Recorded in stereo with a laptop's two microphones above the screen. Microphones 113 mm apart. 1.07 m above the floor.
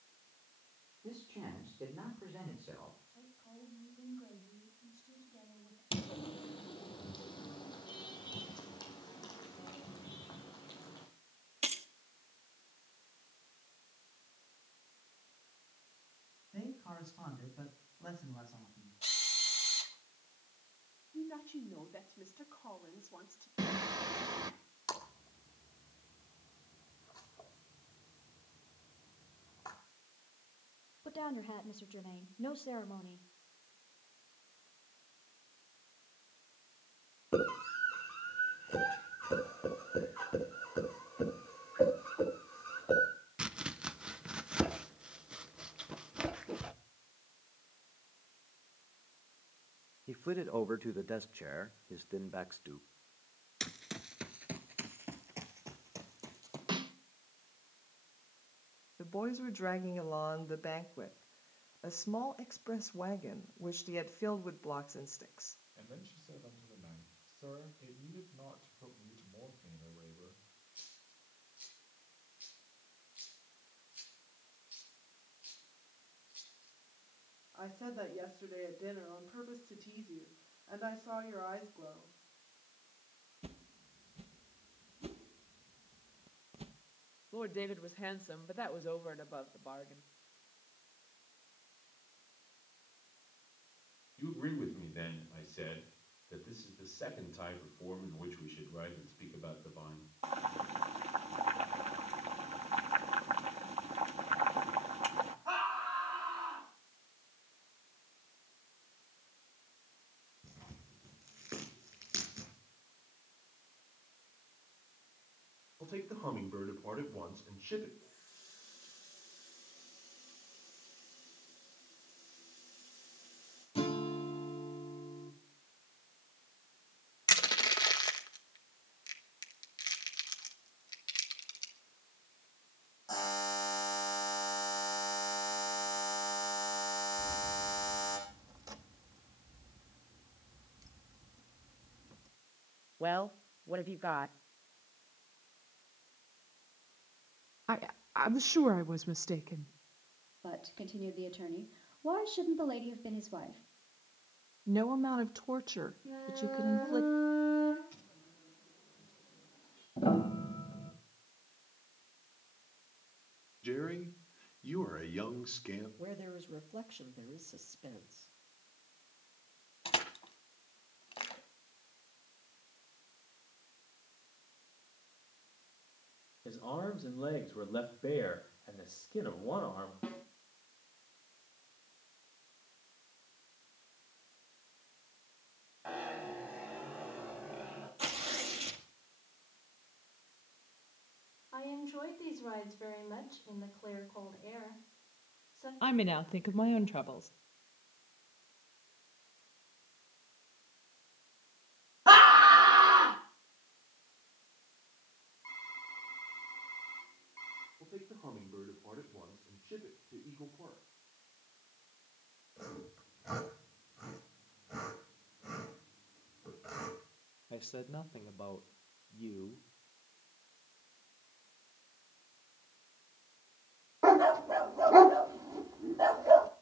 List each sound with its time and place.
1.0 s a man speaking: 45° right (ahead or behind), 3.5 m; by 3.0 s 5° right (ahead or behind), 4.5 m
3.1 s a woman speaking: 25° left (ahead or behind), 6 m
5.9 s footsteps: 55° left (ahead or behind), 1.8 m; by 11.0 s 35° left (ahead or behind), 5.5 m
11.6 s keys jangling: 75° right (ahead or behind), 1.0 m
16.5 s a man speaking: 5° left (ahead or behind), 6.5 m
19.0 s a drill: 75° left (ahead or behind), 3 m
21.1 s a woman speaking: 20° left (ahead or behind), 2 m
23.6 s singing: 40° right (ahead or behind), 1.0 m
24.9 s a splash: 40° left (ahead or behind), 2 m
31.0 s a woman speaking: 55° left (ahead or behind), 1.2 m
37.3 s a scream: 15° left (ahead or behind), 7.5 m
43.4 s chopping: 10° right (ahead or behind), 0.6 m
50.1 s a man speaking: 20° right (ahead or behind), 0.5 m
53.6 s running footsteps: 5° left (ahead or behind), 1.0 m; by 56.6 s 35° right (ahead or behind), 2 m
56.7 s a snare drum: 45° right (ahead or behind), 0.9 m
59.0 s a woman speaking: 25° left (ahead or behind), 0.9 m
65.8 s a man speaking: 40° right (ahead or behind), 5 m
70.8 s a dropped coin: 15° right (ahead or behind), 6.5 m
77.5 s a woman speaking: 40° right (ahead or behind), 3 m
83.4 s a whoosh: 65° right (ahead or behind), 0.9 m
87.3 s a woman speaking: 15° left (ahead or behind), 1.5 m
94.2 s a man speaking: 25° left (ahead or behind), 6 m
100.2 s boiling: 80° right, 1.2 m
105.5 s a scream: 35° right (ahead or behind), 9 m
110.4 s tearing paper: 30° right (ahead or behind), 5 m
115.8 s a man speaking: 25° right (ahead or behind), 4 m
118.0 s a running tap: 20° left (ahead or behind), 10 m
123.8 s a guitar: 60° left (ahead or behind), 2.5 m
127.3 s crushing: 40° left (ahead or behind), 1.3 m
133.1 s a buzzer: 35° left (ahead or behind), 8.5 m
137.2 s keys jangling: 30° right (ahead or behind), 0.9 m
143.0 s a woman speaking: 20° right (ahead or behind), 0.6 m
147.7 s a woman speaking: 30° right (ahead or behind), 0.5 m
150.4 s a woman speaking: 45° right (ahead or behind), 1.7 m
154.7 s a woman speaking: 40° right (ahead or behind), 0.6 m
156.1 s a flute: 40° right (ahead or behind), 4.5 m
157.9 s footsteps: 20° left (ahead or behind), 9.5 m; by 159.9 s 15° left (ahead or behind), 9 m
160.0 s a piano: 60° left (ahead or behind), 2 m
163.6 s a man speaking: 10° left (ahead or behind), 1.8 m
166.0 s a man speaking: 75° right (ahead or behind), 1.6 m
169.8 s crushing: 60° left (ahead or behind), 1.6 m
176.4 s a man speaking: 45° left (ahead or behind), 1.6 m
180.0 s a snare drum: 10° left (ahead or behind), 1.1 m
185.8 s a zipper: 10° right (ahead or behind), 4 m
188.0 s tearing paper: 65° right (ahead or behind), 2 m
191.5 s a woman speaking: 30° left (ahead or behind), 5 m
195.8 s a woman speaking: 75° left (ahead or behind), 0.9 m
202.1 s a scream: 40° right (ahead or behind), 1.9 m
205.4 s typing on a keyboard: 25° left (ahead or behind), 5.5 m
207.8 s a man speaking: 35° right (ahead or behind), 3 m
212.6 s sawing: centre (ahead or behind), 6.5 m
217.5 s a man speaking: 55° left (ahead or behind), 1.2 m
224.0 s a dog barking: 30° right (ahead or behind), 0.8 m